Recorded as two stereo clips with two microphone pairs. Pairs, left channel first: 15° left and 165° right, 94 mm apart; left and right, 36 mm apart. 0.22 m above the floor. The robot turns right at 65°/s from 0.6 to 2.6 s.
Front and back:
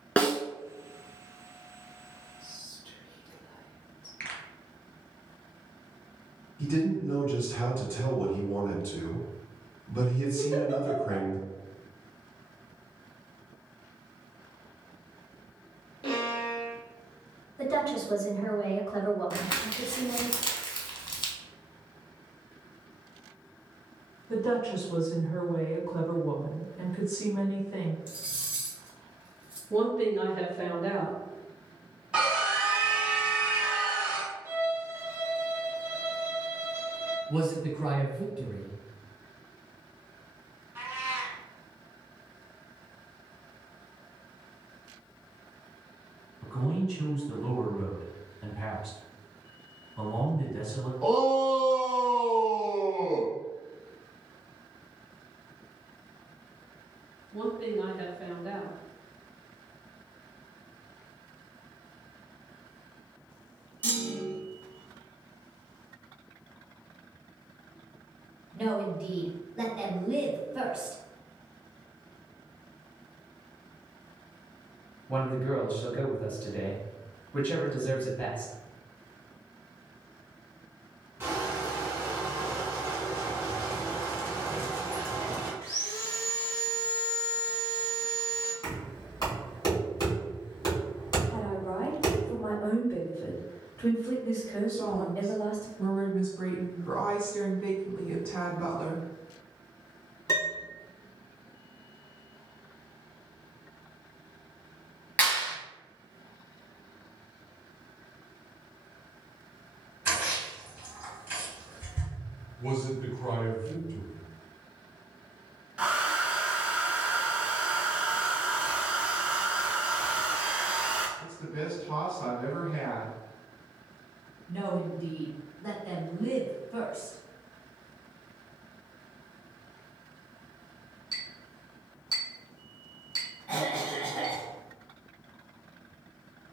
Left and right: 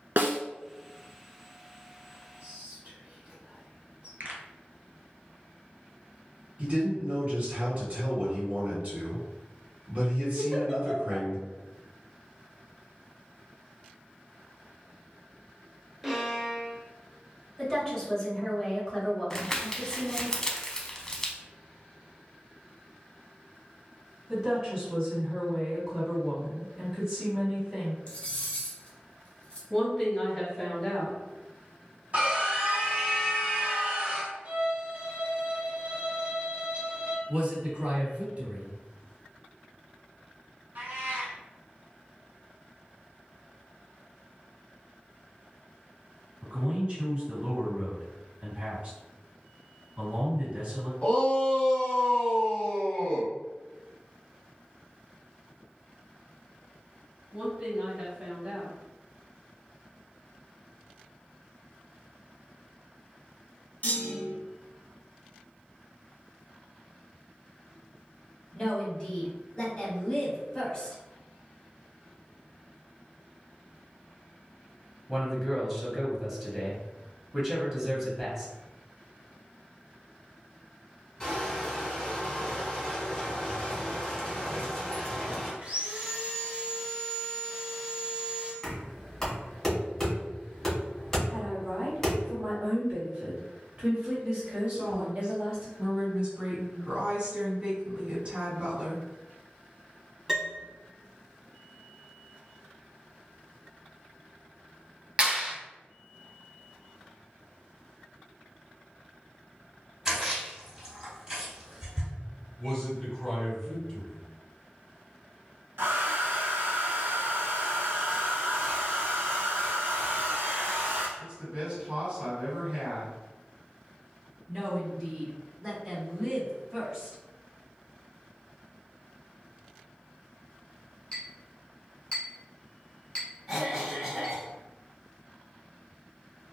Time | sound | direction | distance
0.2 | a snare drum | 65° right | 0.5 m
2.4 | whispering | 60° right | 1.2 m
4.2 | a pop | 60° right | 0.7 m
6.6 | a man speaking | 45° right | 1.8 m
10.4 | a giggle | 165° left | 1.6 m
16.0 | a violin | straight ahead | 0.8 m
17.6 | a woman speaking | 10° left | 1.9 m
19.3 | crumpling | 25° left | 0.5 m
24.3 | a woman speaking | 20° right | 2.0 m
28.1 | cutlery clinking | 125° left | 0.7 m
29.7 | a woman speaking | 150° left | 1.5 m
32.1 | a scream | 95° right | 1.5 m
34.4 | a violin | 120° right | 1.3 m
37.3 | a man speaking | 95° right | 1.7 m
40.8 | a cat meowing | 105° right | 0.9 m
46.4 | a man speaking | 80° right | 1.8 m
51.0 | a shout | 115° left | 1.1 m
57.3 | a woman speaking | 105° right | 1.2 m
63.8 | a clunk | 75° left | 0.8 m
68.5 | a woman speaking | 125° left | 1.1 m
75.1 | a man speaking | 20° right | 0.9 m
81.2 | crushing | 150° left | 1.7 m
85.6 | sawing | 30° right | 1.4 m
88.6 | knocking | 20° left | 1.5 m
91.3 | a woman speaking | 35° right | 1.7 m
94.7 | a woman speaking | 55° right | 1.7 m
100.3 | a piano | 10° right | 0.9 m
105.2 | a clap | 45° right | 1.1 m
110.0 | a splash | 135° right | 1.7 m
112.6 | a man speaking | 15° left | 2.0 m
115.8 | a hair dryer | 90° right | 0.5 m
121.2 | a man speaking | 55° right | 2.0 m
124.5 | a woman speaking | 35° right | 1.6 m
131.1 | a clink | 40° left | 1.2 m
133.5 | a cough | 20° right | 1.1 m